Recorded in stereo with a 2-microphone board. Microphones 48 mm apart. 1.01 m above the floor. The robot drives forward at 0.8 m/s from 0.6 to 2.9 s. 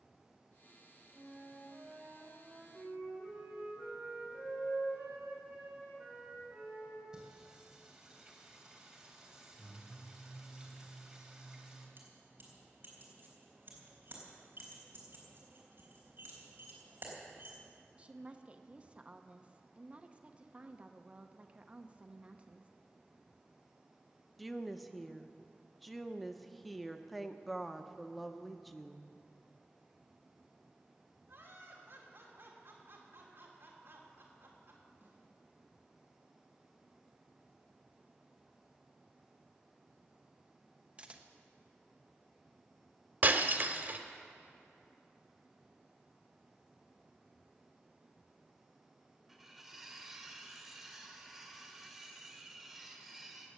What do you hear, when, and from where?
1.1 s a flute: 40° right (ahead or behind), 4.5 m; by 7.0 s 35° right (ahead or behind), 6 m
7.1 s singing: 15° right (ahead or behind), 3 m
12.0 s keys jangling: 50° right (ahead or behind), 4 m
18.0 s a woman speaking: 25° right (ahead or behind), 0.8 m
24.4 s a woman speaking: centre (ahead or behind), 0.6 m
31.3 s laughter: 55° right (ahead or behind), 3.5 m
35.0 s a snare drum: 45° right (ahead or behind), 5 m
41.0 s a camera shutter: 25° right (ahead or behind), 1.0 m
43.2 s breaking glass: 45° right (ahead or behind), 1.1 m
49.3 s cutlery clinking: 5° right (ahead or behind), 1.9 m